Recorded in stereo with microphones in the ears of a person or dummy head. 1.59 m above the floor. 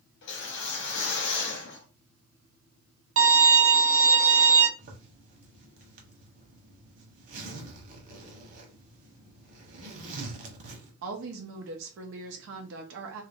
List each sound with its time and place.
0.2 s a whoosh: 65° left (ahead or behind), 1.0 m
3.2 s a violin: 45° right (ahead or behind), 1.0 m
4.8 s a zipper: 40° right (ahead or behind), 1.2 m
11.0 s a woman speaking: 70° right (ahead or behind), 1.0 m